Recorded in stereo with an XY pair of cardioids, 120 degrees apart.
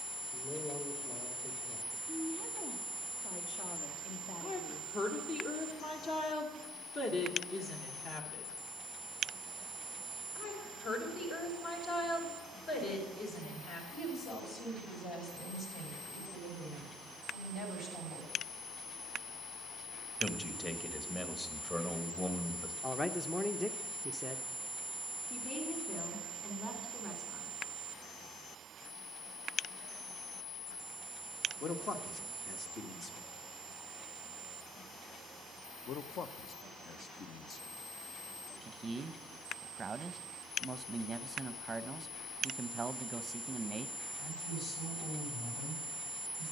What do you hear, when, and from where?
0.3 s a man speaking: 20° left, 4 m
2.1 s a woman speaking: 60° left, 1.9 m
4.4 s a woman speaking: 55° left, 2.5 m
10.3 s a woman speaking: 65° left, 5 m
13.9 s a woman speaking: 60° left, 5 m
20.2 s a man speaking: 20° left, 1.4 m
22.8 s a man speaking: 20° left, 0.7 m
25.3 s a woman speaking: 30° left, 4 m
31.6 s a man speaking: 45° left, 1.3 m
35.9 s a man speaking: 55° left, 0.7 m
38.6 s a man speaking: 25° right, 0.7 m
44.2 s a woman speaking: 60° left, 5 m